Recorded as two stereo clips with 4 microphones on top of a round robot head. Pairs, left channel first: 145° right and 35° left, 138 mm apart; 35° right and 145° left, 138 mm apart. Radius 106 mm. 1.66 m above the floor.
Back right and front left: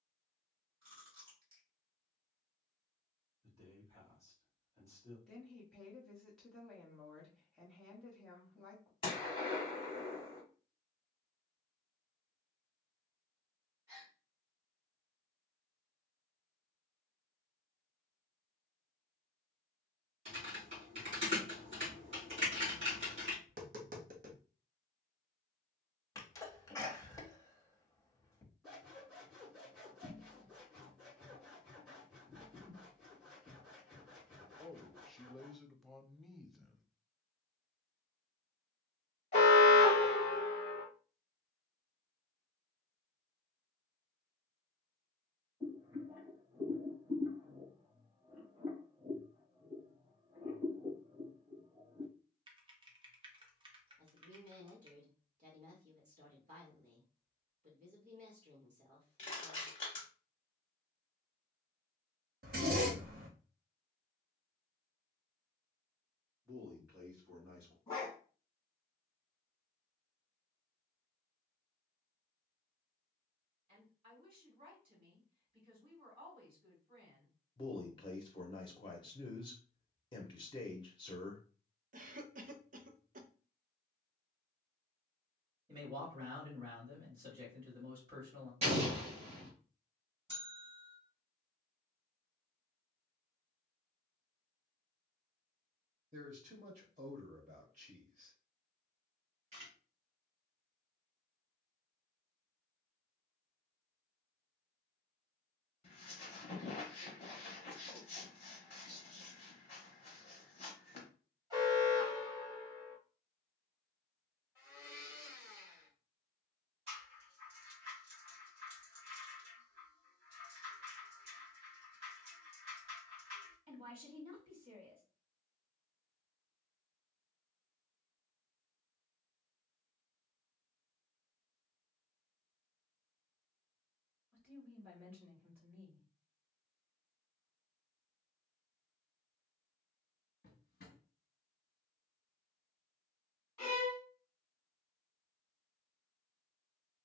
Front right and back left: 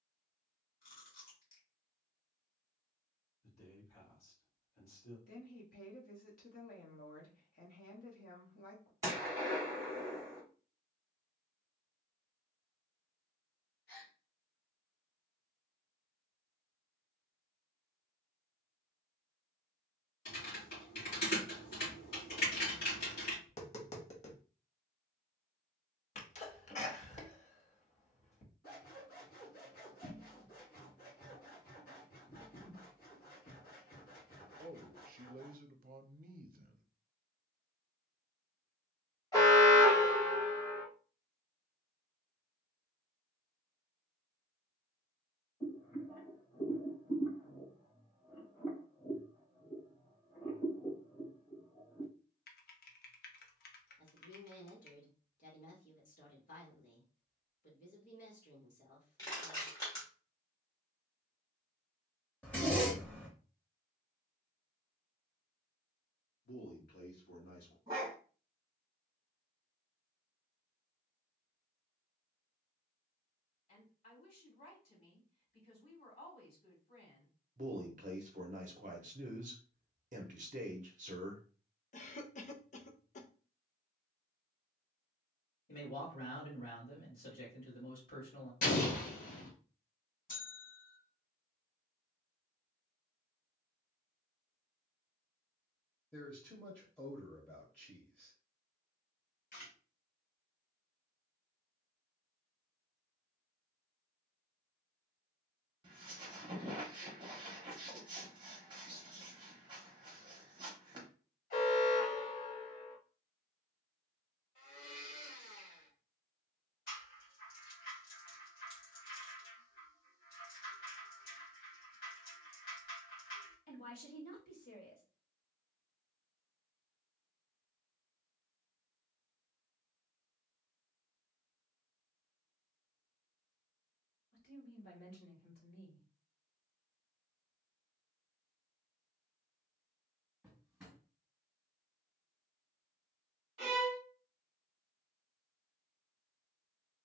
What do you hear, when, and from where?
0.8 s chewing: 15° right, 2 m
3.4 s a man speaking: 30° right, 1.8 m
5.3 s a woman speaking: 60° right, 1.0 m
9.0 s a gunshot: 165° right, 1.3 m
13.9 s a gasp: 35° right, 1.4 m
20.2 s typing on a keyboard: 10° right, 2 m
23.4 s tapping: 10° left, 0.8 m
26.1 s a sneeze: 75° right, 1.2 m
28.6 s scissors: 50° right, 2.5 m
34.6 s a man speaking: 125° left, 0.6 m
39.3 s an alarm: 100° right, 1.0 m
45.6 s boiling: 25° right, 1.5 m
52.5 s typing on a keyboard: 20° right, 0.6 m
54.0 s a woman speaking: 5° right, 2 m
59.2 s crushing: 100° right, 1.3 m
62.4 s a zipper: 45° left, 0.5 m
66.5 s a man speaking: 40° right, 1.3 m
67.9 s a dog barking: 175° left, 1.1 m
73.7 s a woman speaking: 15° right, 2 m
77.6 s a man speaking: 165° left, 0.5 m
81.9 s a cough: 5° left, 0.6 m
85.7 s a man speaking: 25° right, 1.9 m
88.6 s an explosion: 10° right, 1.0 m
90.3 s a bell: 10° right, 2 m
96.1 s a man speaking: 45° left, 0.6 m
99.5 s a camera shutter: 10° right, 1.2 m
105.8 s a squeak: 170° right, 0.8 m
111.5 s an alarm: 20° right, 1.5 m
114.5 s a blender: 70° right, 1.7 m
116.9 s a rattle: 10° right, 1.6 m
123.7 s a woman speaking: 20° right, 1.9 m
134.3 s a woman speaking: 45° right, 2.0 m
140.4 s a drawer: 130° right, 1.5 m
143.6 s a violin: 150° left, 1.3 m